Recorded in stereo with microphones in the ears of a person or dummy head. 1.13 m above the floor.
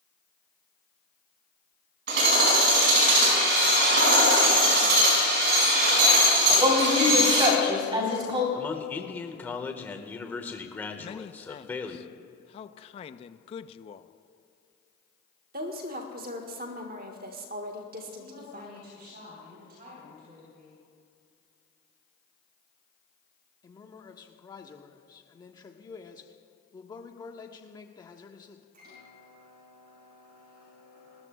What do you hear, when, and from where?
2.1 s hammering: 65° right (ahead or behind), 5 m
6.5 s a woman speaking: 25° right (ahead or behind), 3.5 m
8.6 s a man speaking: 15° left (ahead or behind), 1.2 m
11.0 s a man speaking: 35° left (ahead or behind), 0.6 m
15.5 s a woman speaking: 45° right (ahead or behind), 1.3 m
18.2 s a woman speaking: 50° right (ahead or behind), 3 m
23.6 s a man speaking: 25° left (ahead or behind), 1.2 m
28.7 s a microwave: 55° right (ahead or behind), 6 m